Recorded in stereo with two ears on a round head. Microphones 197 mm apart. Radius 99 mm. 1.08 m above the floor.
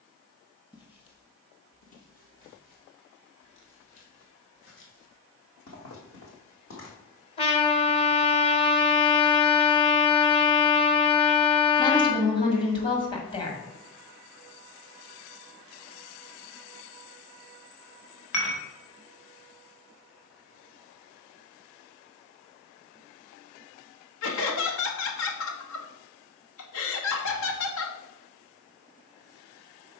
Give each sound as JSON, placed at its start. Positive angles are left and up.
{"t": 0.7, "sound": "footsteps", "side_deg": 20, "distance_m": 1.8}
{"t": 7.4, "sound": "a trumpet", "side_deg": 25, "distance_m": 1.2}
{"t": 11.8, "sound": "a woman speaking", "side_deg": 25, "distance_m": 1.7}
{"t": 18.3, "sound": "dishes clattering", "side_deg": 35, "distance_m": 1.9}
{"t": 24.2, "sound": "laughter", "side_deg": 70, "distance_m": 1.4}